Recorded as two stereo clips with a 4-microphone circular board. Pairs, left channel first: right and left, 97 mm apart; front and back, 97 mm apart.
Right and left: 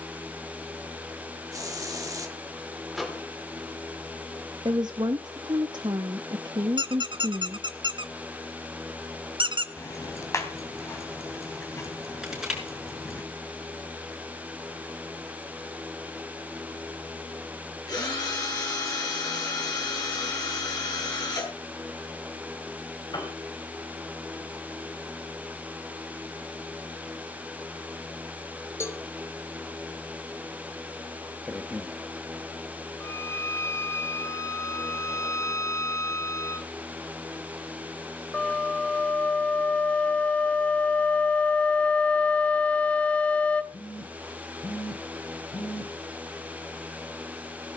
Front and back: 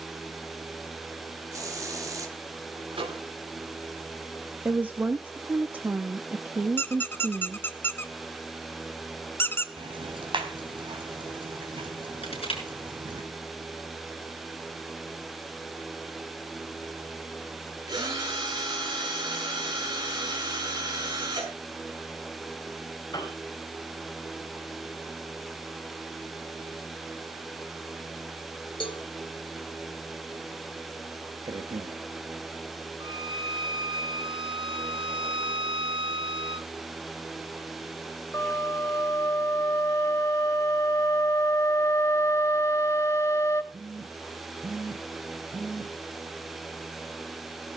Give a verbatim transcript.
There was once upon a time a king and queen.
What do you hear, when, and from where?
1.5 s a hiss: 135° left, 1.7 m
2.9 s a microwave: straight behind, 2 m
4.7 s a woman speaking: 115° left, 0.6 m
6.8 s a squeak: 65° left, 0.8 m
9.8 s ticking: 150° right, 3 m
12.2 s crushing: 5° left, 6 m
17.9 s a drill: 135° right, 6 m
23.1 s a piano: 50° right, 3.5 m
28.8 s a cowbell: 25° right, 1.3 m
31.4 s a man speaking: 175° left, 1.2 m
33.0 s a violin: 150° right, 0.7 m
38.3 s a flute: 25° right, 0.6 m
43.7 s a phone buzzing: 125° right, 9.5 m